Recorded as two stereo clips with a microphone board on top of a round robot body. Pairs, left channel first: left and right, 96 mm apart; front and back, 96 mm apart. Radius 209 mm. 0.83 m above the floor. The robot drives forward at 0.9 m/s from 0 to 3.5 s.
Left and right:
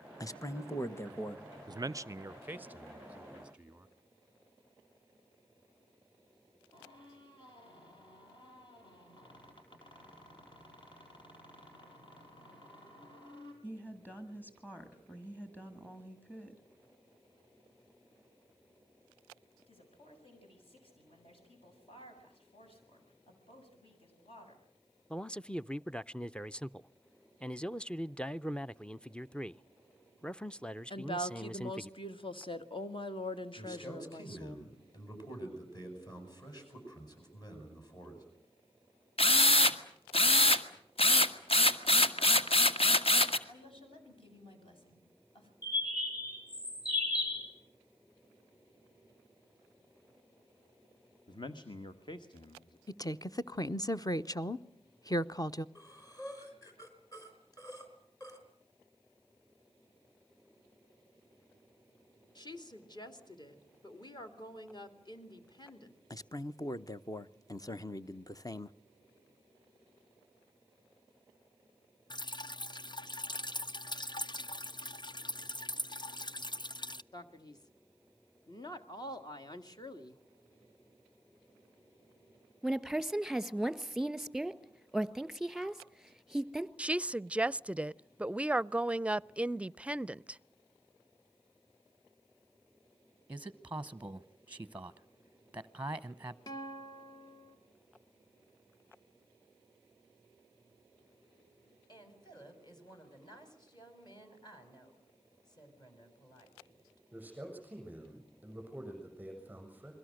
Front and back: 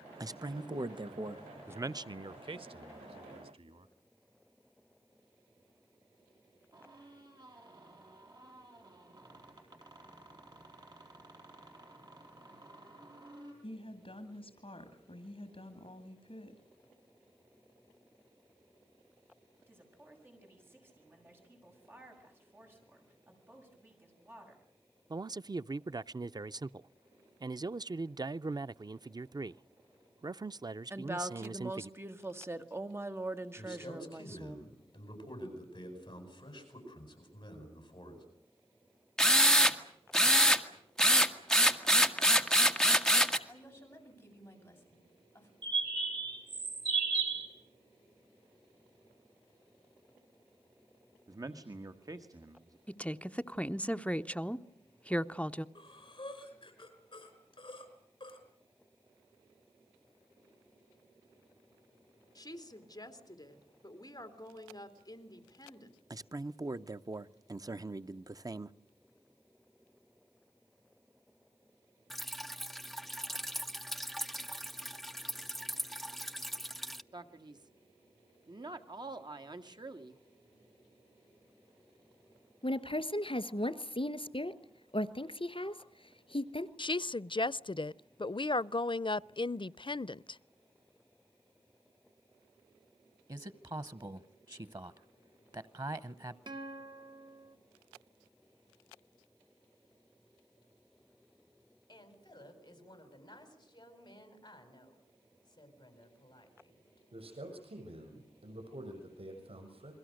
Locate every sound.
0.2 s a man speaking: 135° left, 1.5 m; by 1.5 s 155° left, 2.5 m
1.7 s a man speaking: 120° right, 0.6 m; by 3.9 s 170° right, 1.9 m
6.7 s a squeak: 130° left, 4 m
13.6 s a woman speaking: 20° left, 2.5 m
19.7 s a woman speaking: 110° left, 7.5 m
25.1 s a man speaking: 165° left, 0.6 m
30.9 s a woman speaking: 115° left, 1.6 m
33.6 s a man speaking: 40° left, 9 m
39.2 s a drill: 85° left, 1.7 m
43.5 s a woman speaking: 65° left, 8.5 m
45.6 s a bird: 140° left, 4 m
51.3 s a man speaking: 130° left, 1.3 m
52.9 s a woman speaking: 70° left, 1.0 m
55.8 s breathing: 40° left, 4.5 m
62.4 s a woman speaking: 50° left, 3 m
66.1 s a man speaking: 135° left, 0.9 m
72.1 s dripping: 90° left, 0.8 m
77.1 s a man speaking: 135° left, 1.7 m
82.6 s a woman speaking: straight ahead, 1.7 m
86.8 s a woman speaking: 15° right, 0.5 m
93.3 s a man speaking: 160° right, 1.2 m
96.5 s a guitar: 135° left, 1.8 m
101.9 s a woman speaking: 45° left, 6 m
107.1 s a man speaking: 165° right, 7 m